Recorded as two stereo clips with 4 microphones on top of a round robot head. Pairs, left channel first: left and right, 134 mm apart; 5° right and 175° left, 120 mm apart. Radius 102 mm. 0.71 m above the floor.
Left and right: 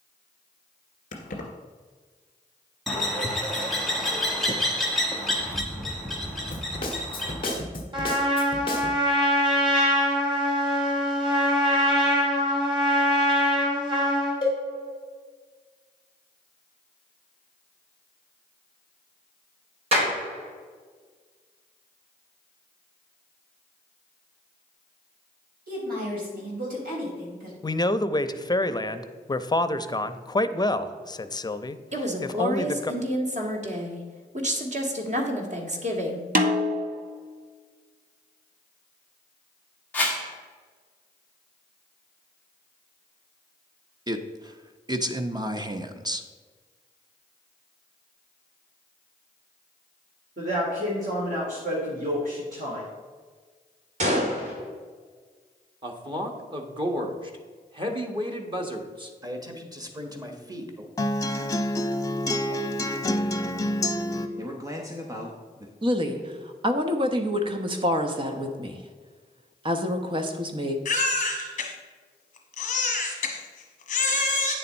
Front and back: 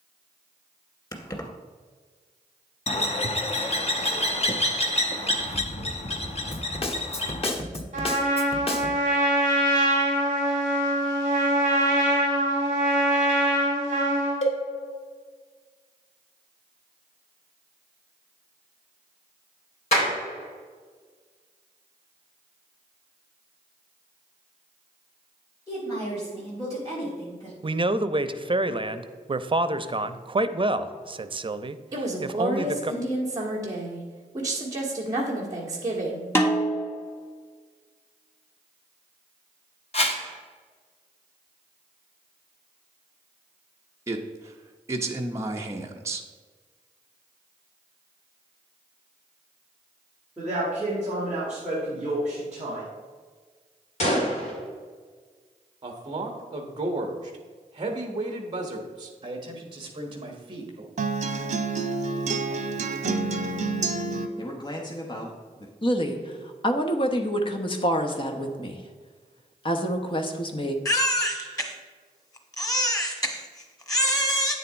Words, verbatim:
He admires me and will do anything that... We know the way to Fairyland, where Father's gone, quite well, said Sylvie. It was a if glorious only the Indian summer day, which suggested nothing of Thanksgiving. It, it's in my hands. But thou kins I'm an outspoken Yorkshire type. A flock of gorged, heavy-weighted buzzards. I attempted to spring to my feet, but... They were glancing about. With... Lily, I wonder whether you would come as far as that with me. As the request was made...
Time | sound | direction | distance
1.1 | keys jangling | 55° left | 1.8 m
2.9 | a bird | straight ahead | 1.1 m
6.5 | a snare drum | 35° left | 1.2 m
7.9 | a trumpet | 145° right | 2.5 m
14.4 | a cowbell | 20° left | 2 m
19.9 | a clap | 40° right | 3.5 m
25.7 | a woman speaking | 75° right | 3.5 m
27.6 | a man speaking | 140° left | 0.6 m
31.9 | a woman speaking | 120° right | 1.8 m
36.4 | a snare drum | 80° right | 1.3 m
39.9 | a whoosh | 10° left | 1.4 m
44.1 | a man speaking | 130° right | 0.8 m
50.4 | a man speaking | 105° right | 2 m
54.0 | a gunshot | 45° right | 1.5 m
55.8 | a man speaking | 135° right | 1.4 m
59.2 | a man speaking | 145° right | 1.5 m
61.0 | a guitar | 155° left | 0.7 m
64.4 | a man speaking | 35° right | 1.0 m
65.8 | a woman speaking | 45° right | 0.9 m
70.8 | a baby crying | 55° left | 1.4 m